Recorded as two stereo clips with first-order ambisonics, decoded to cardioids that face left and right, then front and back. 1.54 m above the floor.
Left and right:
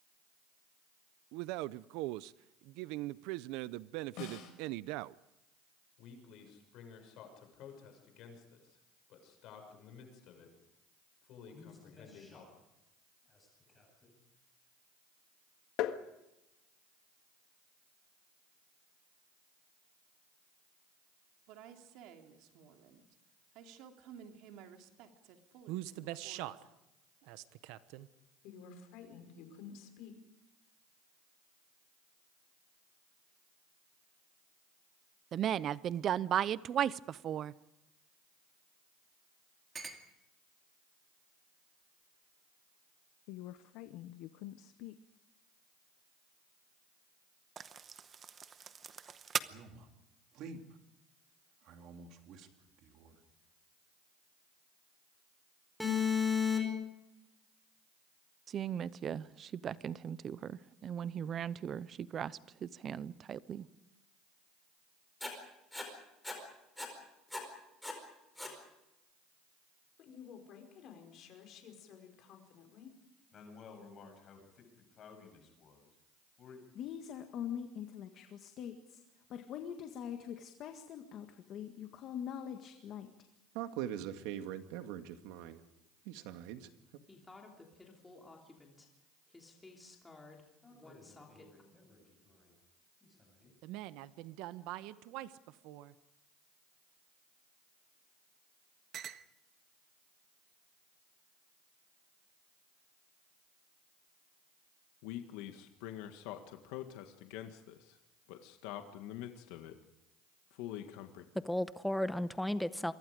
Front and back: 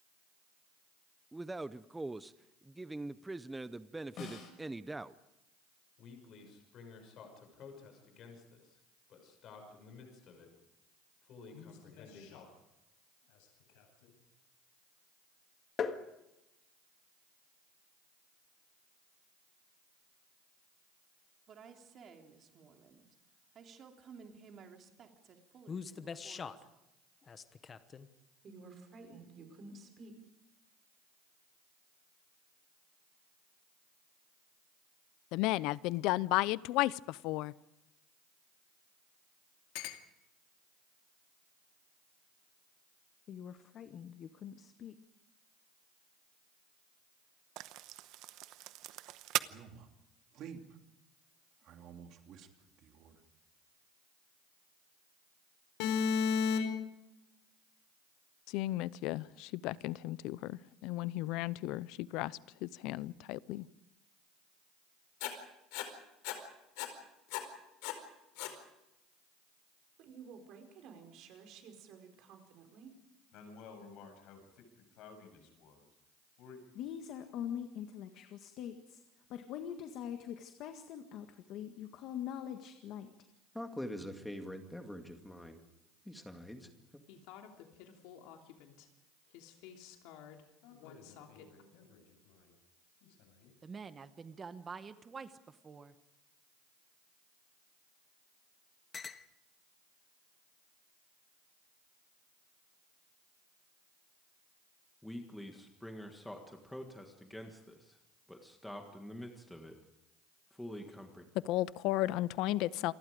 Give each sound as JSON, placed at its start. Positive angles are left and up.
{"t": 1.3, "sound": "a man speaking", "azimuth_deg": -95, "distance_m": 0.5}
{"t": 4.2, "sound": "a snare drum", "azimuth_deg": 50, "distance_m": 6.5}
{"t": 6.0, "sound": "a man speaking", "azimuth_deg": 50, "distance_m": 6.5}
{"t": 11.5, "sound": "a man speaking", "azimuth_deg": 10, "distance_m": 8.5}
{"t": 15.8, "sound": "tapping", "azimuth_deg": 60, "distance_m": 1.7}
{"t": 21.5, "sound": "a woman speaking", "azimuth_deg": -120, "distance_m": 3.0}
{"t": 25.7, "sound": "a man speaking", "azimuth_deg": -70, "distance_m": 1.1}
{"t": 28.4, "sound": "a woman speaking", "azimuth_deg": 115, "distance_m": 5.5}
{"t": 35.3, "sound": "a woman speaking", "azimuth_deg": -30, "distance_m": 0.6}
{"t": 39.8, "sound": "a clink", "azimuth_deg": -15, "distance_m": 2.0}
{"t": 43.3, "sound": "a woman speaking", "azimuth_deg": 60, "distance_m": 0.9}
{"t": 47.6, "sound": "frying", "azimuth_deg": -155, "distance_m": 0.8}
{"t": 49.5, "sound": "a man speaking", "azimuth_deg": -135, "distance_m": 3.0}
{"t": 55.8, "sound": "an alarm", "azimuth_deg": 5, "distance_m": 4.0}
{"t": 58.5, "sound": "a woman speaking", "azimuth_deg": -30, "distance_m": 0.6}
{"t": 65.2, "sound": "writing", "azimuth_deg": 5, "distance_m": 4.5}
{"t": 70.0, "sound": "a woman speaking", "azimuth_deg": 135, "distance_m": 5.0}
{"t": 73.3, "sound": "a man speaking", "azimuth_deg": 30, "distance_m": 7.5}
{"t": 76.8, "sound": "a woman speaking", "azimuth_deg": 40, "distance_m": 1.7}
{"t": 83.5, "sound": "a man speaking", "azimuth_deg": -85, "distance_m": 2.0}
{"t": 87.1, "sound": "a woman speaking", "azimuth_deg": 10, "distance_m": 3.0}
{"t": 90.6, "sound": "a man speaking", "azimuth_deg": 5, "distance_m": 9.5}
{"t": 93.6, "sound": "a woman speaking", "azimuth_deg": -110, "distance_m": 0.9}
{"t": 98.9, "sound": "a clink", "azimuth_deg": -60, "distance_m": 0.9}
{"t": 105.0, "sound": "a man speaking", "azimuth_deg": 85, "distance_m": 1.8}
{"t": 111.3, "sound": "a woman speaking", "azimuth_deg": 5, "distance_m": 0.7}